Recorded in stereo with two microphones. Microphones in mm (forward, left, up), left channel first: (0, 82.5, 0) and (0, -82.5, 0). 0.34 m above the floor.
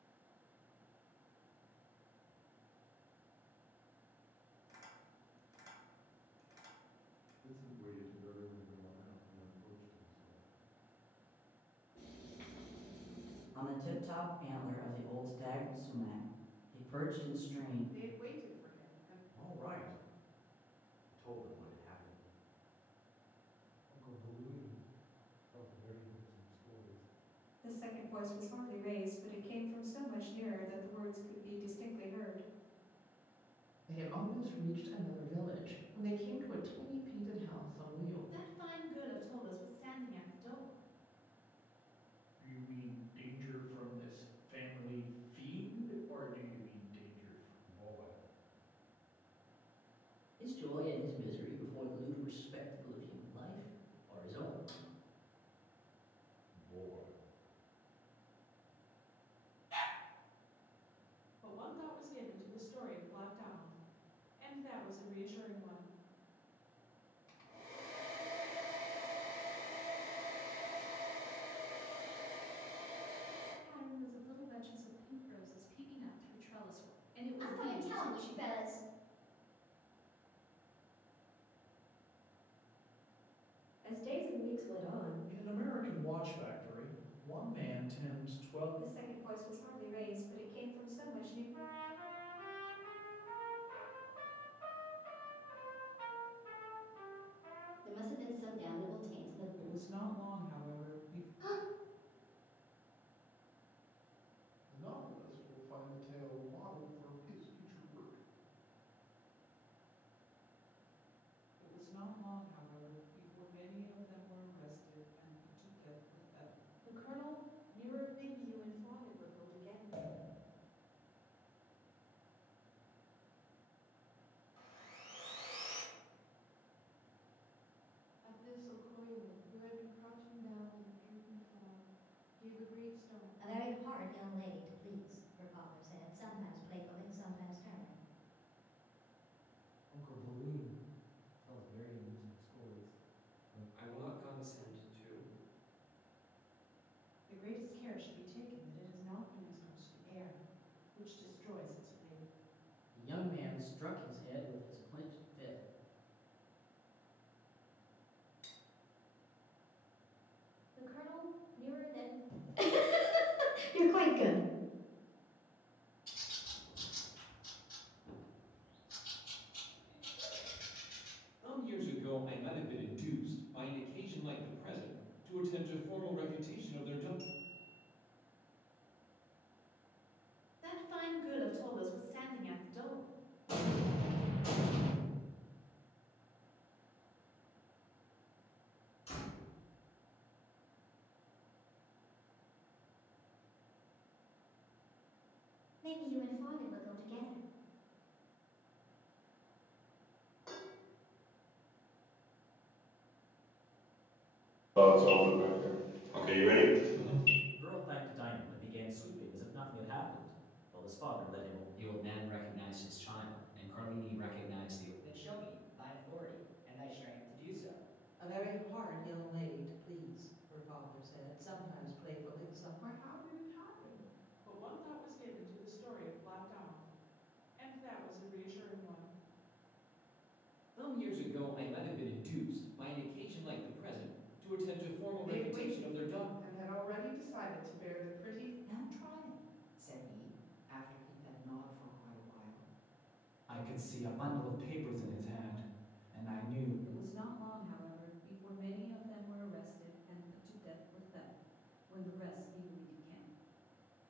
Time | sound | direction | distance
4.7 | tapping | 20° right (ahead or behind) | 1.0 m
7.4 | a man speaking | 30° right (ahead or behind) | 1.3 m
11.9 | writing | 50° left (ahead or behind) | 1.6 m
13.5 | a man speaking | 15° left (ahead or behind) | 0.9 m
17.9 | a woman speaking | 10° right (ahead or behind) | 1.0 m
19.3 | a man speaking | 25° left (ahead or behind) | 1.6 m
23.9 | a man speaking | 30° left (ahead or behind) | 1.9 m
27.6 | a woman speaking | 15° left (ahead or behind) | 1.3 m
33.9 | a woman speaking | 5° right (ahead or behind) | 1.5 m
38.3 | a woman speaking | 45° left (ahead or behind) | 1.8 m
42.4 | a man speaking | 30° left (ahead or behind) | 1.7 m
47.6 | a man speaking | 15° right (ahead or behind) | 1.7 m
50.4 | a man speaking | 15° left (ahead or behind) | 1.3 m
54.7 | a snare drum | 30° left (ahead or behind) | 1.9 m
56.5 | a man speaking | 40° left (ahead or behind) | 2.0 m
59.7 | a dog barking | 40° left (ahead or behind) | 1.7 m
61.4 | a woman speaking | 15° left (ahead or behind) | 1.0 m
67.3 | a hair dryer | 20° left (ahead or behind) | 1.0 m
73.6 | a woman speaking | 55° left (ahead or behind) | 1.8 m
77.4 | a woman speaking | 35° left (ahead or behind) | 1.7 m
83.8 | a woman speaking | 40° left (ahead or behind) | 1.9 m
85.3 | a man speaking | 35° left (ahead or behind) | 1.0 m
88.8 | a woman speaking | 10° left (ahead or behind) | 1.2 m
91.5 | a trumpet | 30° left (ahead or behind) | 1.9 m
97.8 | a woman speaking | 35° right (ahead or behind) | 1.3 m
99.6 | a woman speaking | 10° right (ahead or behind) | 1.1 m
101.4 | a gasp | 30° left (ahead or behind) | 0.5 m
104.7 | a man speaking | 5° right (ahead or behind) | 1.3 m
111.6 | a woman speaking | 45° left (ahead or behind) | 1.4 m
116.8 | a woman speaking | 30° left (ahead or behind) | 1.9 m
118.2 | a woman speaking | 25° left (ahead or behind) | 1.3 m
119.9 | a pop | 25° left (ahead or behind) | 0.7 m
124.6 | sawing | 40° left (ahead or behind) | 0.6 m
128.2 | a woman speaking | 20° left (ahead or behind) | 1.8 m
133.4 | a woman speaking | 25° right (ahead or behind) | 1.7 m
139.9 | a man speaking | 20° left (ahead or behind) | 1.8 m
143.7 | a man speaking | centre (ahead or behind) | 1.4 m
147.3 | a woman speaking | 10° left (ahead or behind) | 1.3 m
152.9 | a man speaking | 10° left (ahead or behind) | 1.0 m
158.4 | cutlery clinking | 10° left (ahead or behind) | 0.7 m
160.8 | a woman speaking | 15° right (ahead or behind) | 1.1 m
162.3 | a giggle | 40° left (ahead or behind) | 0.5 m
166.1 | a bird | 60° left (ahead or behind) | 1.6 m
171.4 | a man speaking | 40° left (ahead or behind) | 1.2 m
177.2 | a clink | 70° left (ahead or behind) | 1.7 m
180.6 | a woman speaking | 50° left (ahead or behind) | 1.2 m
183.5 | an explosion | 40° left (ahead or behind) | 1.4 m
189.1 | a door slam | 40° left (ahead or behind) | 0.6 m
195.8 | a woman speaking | 15° left (ahead or behind) | 1.0 m
200.5 | dishes clattering | 5° left (ahead or behind) | 0.5 m
204.8 | an alarm | 15° right (ahead or behind) | 0.9 m
207.6 | a man speaking | 20° right (ahead or behind) | 0.9 m
211.8 | a man speaking | 50° left (ahead or behind) | 2.0 m
215.0 | a man speaking | 10° right (ahead or behind) | 1.3 m
218.2 | a woman speaking | 20° left (ahead or behind) | 1.5 m
222.8 | a woman speaking | 20° left (ahead or behind) | 1.1 m
224.4 | a woman speaking | 15° left (ahead or behind) | 1.3 m
230.8 | a man speaking | 10° right (ahead or behind) | 0.9 m
235.2 | a woman speaking | 45° left (ahead or behind) | 1.4 m
238.6 | a woman speaking | 25° right (ahead or behind) | 0.9 m
243.5 | a man speaking | centre (ahead or behind) | 1.2 m
246.8 | a woman speaking | 25° left (ahead or behind) | 1.2 m